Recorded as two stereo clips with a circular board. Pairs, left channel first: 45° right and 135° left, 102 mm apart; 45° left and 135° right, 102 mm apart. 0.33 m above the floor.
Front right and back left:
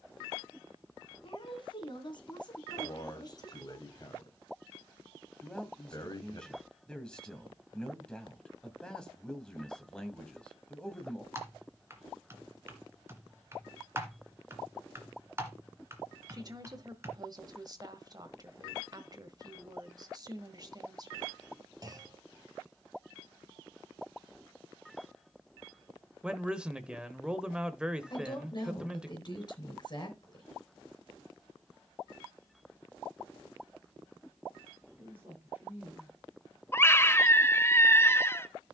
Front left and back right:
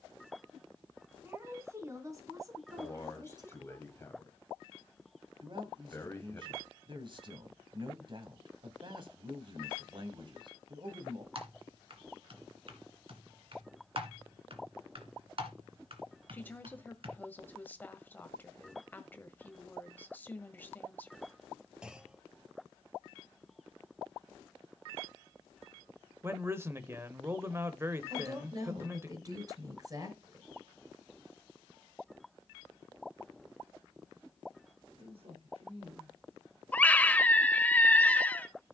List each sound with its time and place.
1.2 s a woman speaking: 70° right, 3 m; by 3.8 s 95° right, 3.5 m
2.8 s a man speaking: 15° right, 2 m
5.4 s a man speaking: 125° right, 2.5 m
11.3 s typing on a keyboard: 160° right, 2.0 m
16.3 s a woman speaking: 110° left, 1.5 m
21.8 s a clunk: 145° left, 1.2 m
26.2 s a man speaking: 155° right, 0.9 m
28.1 s a woman speaking: 90° right, 5 m
35.0 s a woman speaking: 155° right, 4.5 m
36.7 s a scream: 10° right, 0.9 m